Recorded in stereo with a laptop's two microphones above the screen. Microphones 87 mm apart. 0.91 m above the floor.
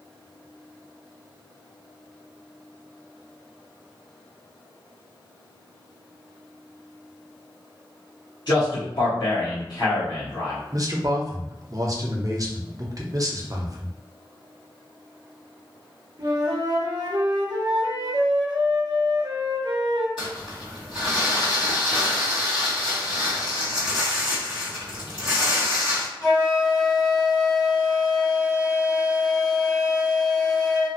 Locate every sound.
8.5 s a man speaking: 60° left (ahead or behind), 1.1 m
10.7 s a man speaking: 45° right (ahead or behind), 0.6 m
16.2 s a flute: 55° right (ahead or behind), 0.7 m
20.2 s crumpling: 70° left (ahead or behind), 1.8 m
26.2 s a flute: 50° left (ahead or behind), 1.4 m